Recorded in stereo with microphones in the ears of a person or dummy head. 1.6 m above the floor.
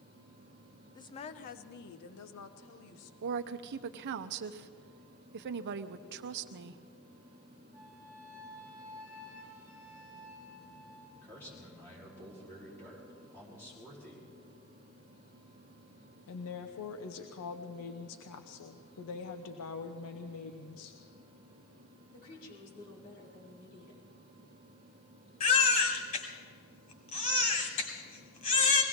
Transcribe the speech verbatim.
This man has need and does not tell you so. Or I could keep accounts if... if anybody would trust me. Carson and I are both very dark, almost swarthy. And therefore is it called the Maiden's Castle, for they have devoured many maidens. The creature was little better than an idiot.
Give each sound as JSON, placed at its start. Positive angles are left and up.
{"t": 0.9, "sound": "a woman speaking", "side_deg": 25, "distance_m": 0.8}
{"t": 3.2, "sound": "a woman speaking", "side_deg": -60, "distance_m": 0.7}
{"t": 7.7, "sound": "a flute", "side_deg": -15, "distance_m": 3.5}
{"t": 11.2, "sound": "a man speaking", "side_deg": 15, "distance_m": 4.5}
{"t": 16.3, "sound": "a woman speaking", "side_deg": 75, "distance_m": 0.8}
{"t": 22.1, "sound": "a woman speaking", "side_deg": 55, "distance_m": 6.5}
{"t": 25.4, "sound": "a baby crying", "side_deg": 40, "distance_m": 1.9}